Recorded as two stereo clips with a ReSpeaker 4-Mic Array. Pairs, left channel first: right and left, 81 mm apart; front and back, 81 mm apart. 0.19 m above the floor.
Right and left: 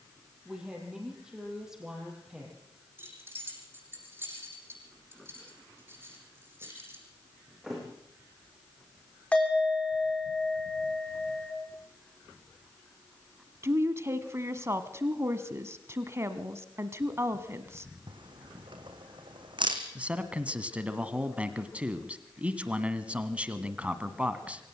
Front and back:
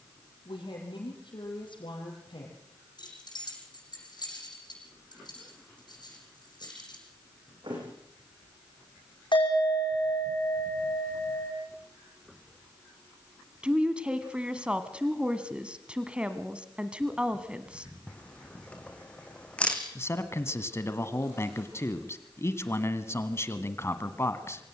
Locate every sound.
0.5 s a woman speaking: 10° left, 5.5 m
3.0 s keys jangling: 30° left, 7 m
7.6 s a thud: straight behind, 6.5 m
9.3 s a bell: 15° right, 6 m
13.6 s a woman speaking: 115° left, 1.2 m
18.1 s a camera shutter: 75° left, 2.5 m
19.9 s a man speaking: 25° left, 1.6 m